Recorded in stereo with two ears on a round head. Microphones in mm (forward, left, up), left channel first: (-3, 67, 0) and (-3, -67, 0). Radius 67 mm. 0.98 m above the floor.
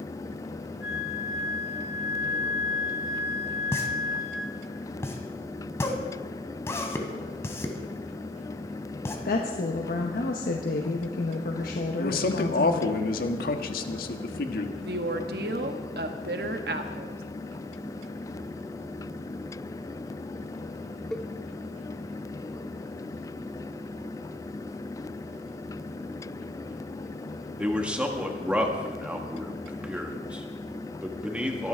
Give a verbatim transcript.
That's the little brown house, said Davy, looking over her shoulder. There was something awful in his unconsciousness of the figure. The ordeal of bitter apples. They were somewhat rough in outward appearance, but beneath all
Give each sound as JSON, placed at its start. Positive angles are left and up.
{"t": 0.8, "sound": "a flute", "side_deg": 80, "distance_m": 9.0}
{"t": 3.7, "sound": "a pop", "side_deg": 20, "distance_m": 1.6}
{"t": 9.2, "sound": "a woman speaking", "side_deg": 65, "distance_m": 1.2}
{"t": 12.0, "sound": "a man speaking", "side_deg": 65, "distance_m": 1.5}
{"t": 14.8, "sound": "a woman speaking", "side_deg": -70, "distance_m": 1.3}
{"t": 21.1, "sound": "a cowbell", "side_deg": 5, "distance_m": 0.6}
{"t": 27.6, "sound": "a man speaking", "side_deg": -10, "distance_m": 1.8}